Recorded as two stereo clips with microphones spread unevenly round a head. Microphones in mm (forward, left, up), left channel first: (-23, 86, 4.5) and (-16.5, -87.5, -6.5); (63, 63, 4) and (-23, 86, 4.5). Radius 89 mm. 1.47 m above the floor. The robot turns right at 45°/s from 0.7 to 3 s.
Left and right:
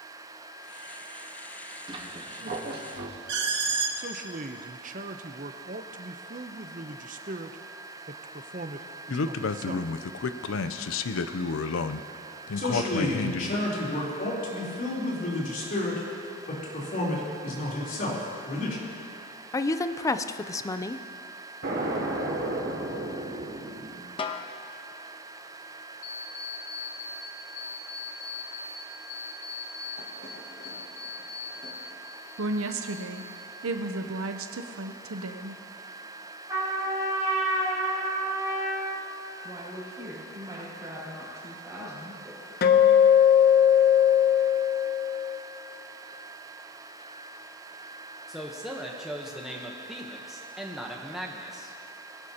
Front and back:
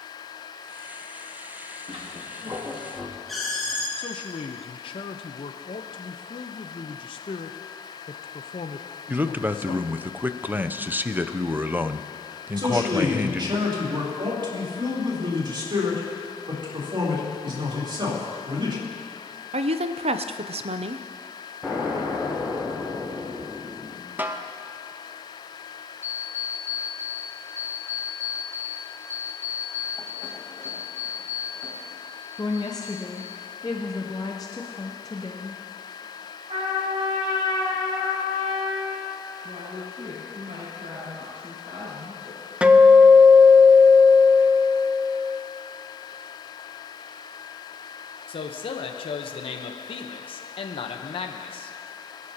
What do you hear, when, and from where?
1.9 s a squeak: 155° right, 1.3 m; by 3.9 s 105° right, 1.3 m
4.0 s a man speaking: 45° right, 0.7 m
9.1 s a man speaking: 95° left, 0.6 m
12.6 s a man speaking: 135° left, 3.5 m
19.5 s a woman speaking: 165° left, 0.5 m
21.6 s an explosion: 110° right, 2 m
24.2 s a snare drum: 115° left, 0.7 m
26.0 s an alarm clock: 50° left, 3.5 m
32.4 s a woman speaking: 85° right, 0.7 m
36.5 s a trumpet: 160° right, 5 m
39.4 s a woman speaking: 160° right, 5 m
42.6 s a guitar: 90° left, 0.7 m
48.3 s a man speaking: straight ahead, 0.9 m